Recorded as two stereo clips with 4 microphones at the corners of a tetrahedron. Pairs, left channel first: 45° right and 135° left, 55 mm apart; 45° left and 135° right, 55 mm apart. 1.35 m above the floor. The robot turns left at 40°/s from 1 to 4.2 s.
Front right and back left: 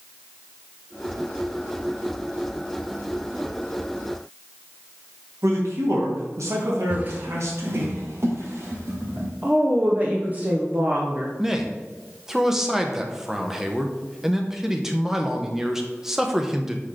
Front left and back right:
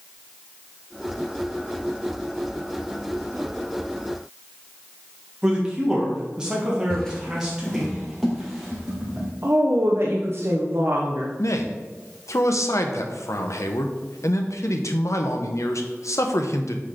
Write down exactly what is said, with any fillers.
For the cure, the psychotherapist has to be... Oh, that you could stay longer. Nay, throw aside that frown, Hayward, and in pity to my longing years, suffer him to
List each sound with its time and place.
5.4 s a man speaking: 150° left, 1.7 m
6.9 s footsteps: 110° left, 1.5 m; by 9.3 s 155° left, 3.5 m
9.4 s a woman speaking: 165° right, 0.8 m
11.4 s a man speaking: 55° left, 0.9 m